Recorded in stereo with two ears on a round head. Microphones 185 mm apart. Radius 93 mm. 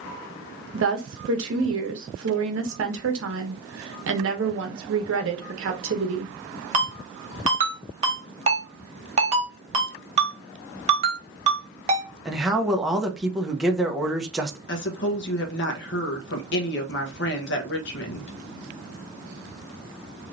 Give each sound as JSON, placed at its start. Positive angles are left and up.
{"t": 0.7, "sound": "a woman speaking", "side_deg": -65, "distance_m": 1.0}
{"t": 6.7, "sound": "a ringtone", "side_deg": -30, "distance_m": 1.2}
{"t": 12.2, "sound": "a man speaking", "side_deg": -5, "distance_m": 0.7}
{"t": 14.7, "sound": "a woman speaking", "side_deg": 55, "distance_m": 0.8}